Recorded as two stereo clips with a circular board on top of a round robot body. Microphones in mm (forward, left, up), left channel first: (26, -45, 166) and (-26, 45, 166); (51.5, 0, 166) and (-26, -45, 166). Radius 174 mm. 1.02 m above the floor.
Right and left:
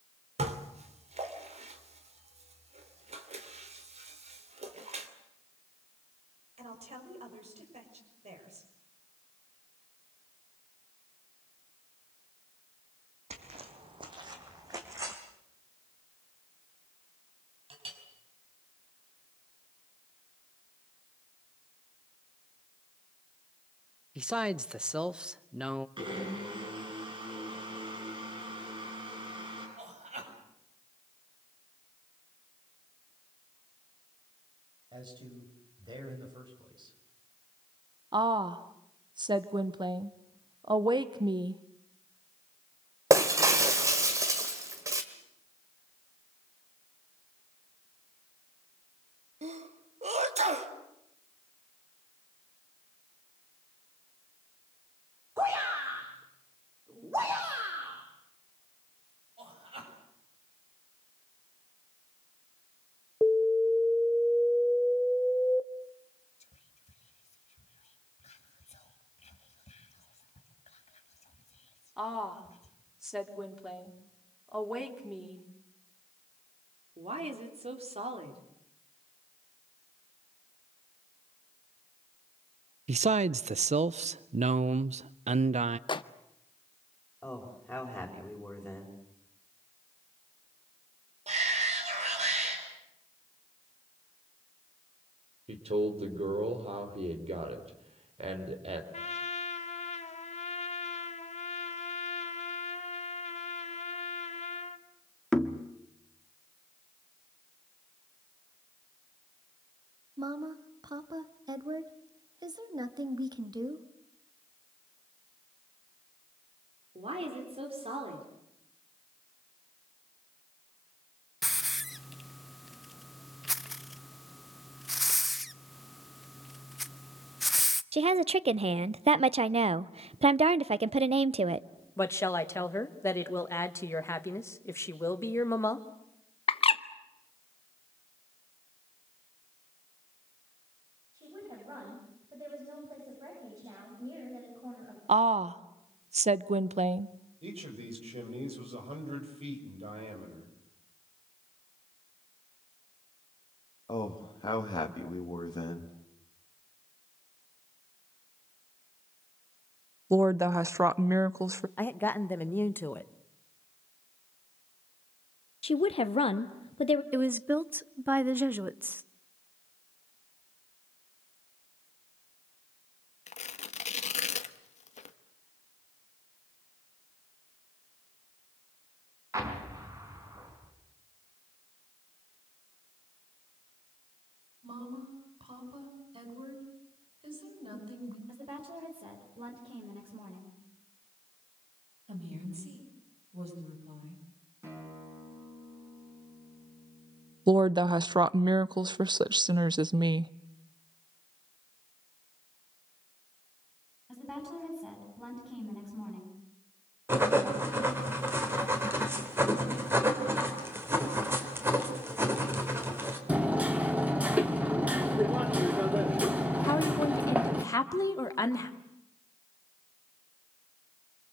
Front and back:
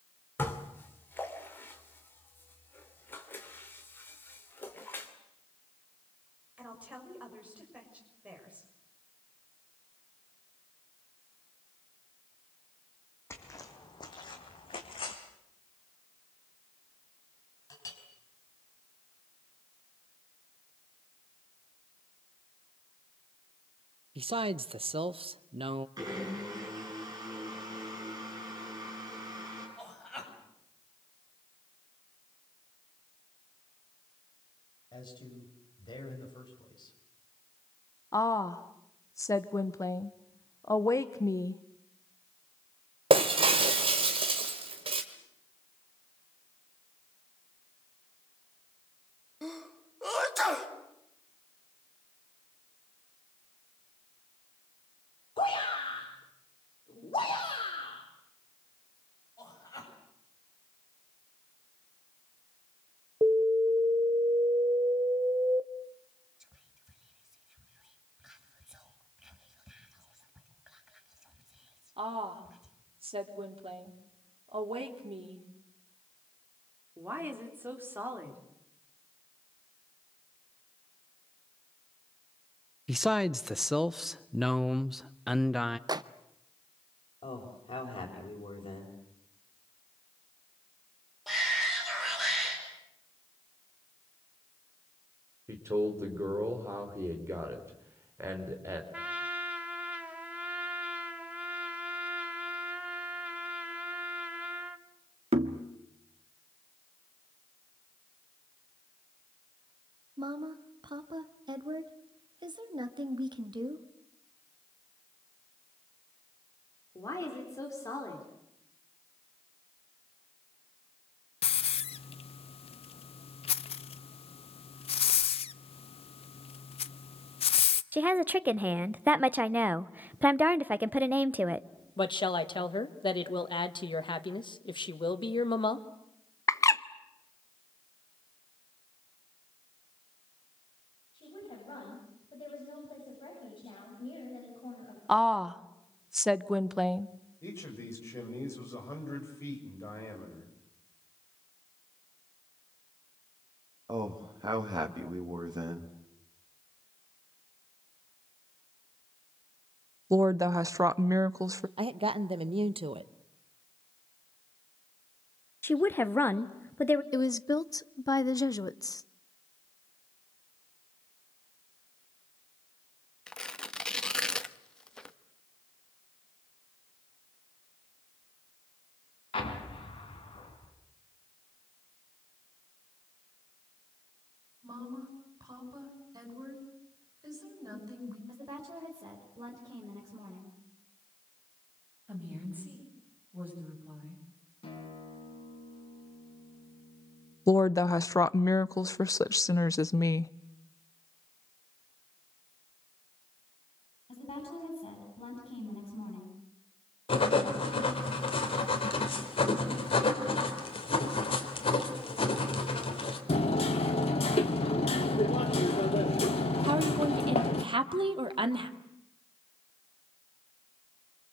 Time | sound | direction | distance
0.4 | dishes clattering | 100° left | 3 m
6.6 | a woman speaking | 135° left | 7 m
13.3 | footsteps | 95° left | 2 m
17.7 | a clink | 85° left | 5.5 m
24.1 | a man speaking | 160° right | 0.9 m
26.0 | a blender | 165° left | 9.5 m
29.8 | a man speaking | 115° left | 8 m
34.9 | a man speaking | 70° left | 6.5 m
38.1 | a woman speaking | 80° left | 1.2 m
43.1 | breaking glass | straight behind | 1.2 m
49.4 | a sneeze | 120° left | 2.5 m
55.4 | a shout | 50° left | 4 m
59.4 | a man speaking | 85° left | 7.5 m
63.2 | an alarm | 145° right | 1.6 m
66.4 | whispering | 65° right | 3 m
72.0 | a woman speaking | 155° right | 3.5 m
77.0 | a woman speaking | 145° left | 4 m
82.9 | a man speaking | 125° left | 0.5 m
85.9 | a microwave | 105° right | 1.0 m
87.2 | a man speaking | 25° left | 5 m
91.3 | a shout | 120° left | 5 m
95.5 | a man speaking | 150° left | 3.5 m
98.9 | a trumpet | 75° right | 1.7 m
105.3 | knocking | 145° right | 1.6 m
110.2 | a woman speaking | 170° left | 2.0 m
117.0 | a woman speaking | 90° left | 4 m
121.4 | a hiss | 30° left | 0.6 m
127.9 | a woman speaking | 140° left | 0.7 m
132.0 | a woman speaking | 5° left | 2.0 m
136.5 | a bird | 25° right | 1.1 m
141.1 | a woman speaking | 65° left | 9 m
145.1 | a woman speaking | 125° left | 0.8 m
147.4 | a man speaking | 95° left | 6.5 m
153.9 | a man speaking | 110° right | 2.5 m
160.1 | a woman speaking | 175° left | 0.9 m
161.8 | a woman speaking | 135° right | 0.9 m
165.6 | a woman speaking | 35° right | 1.0 m
167.1 | a woman speaking | 55° left | 0.9 m
173.3 | tearing paper | 50° right | 1.1 m
179.3 | an explosion | 55° left | 4 m
184.6 | a woman speaking | 160° left | 9.5 m
188.3 | a woman speaking | 155° left | 5 m
192.1 | a woman speaking | 140° left | 8 m
194.6 | a guitar | 50° left | 8.5 m
197.5 | a woman speaking | 80° left | 0.7 m
204.1 | a woman speaking | 35° left | 10 m
207.1 | writing | 50° left | 4 m
213.3 | hammering | 45° left | 0.8 m
216.6 | a woman speaking | 120° right | 2 m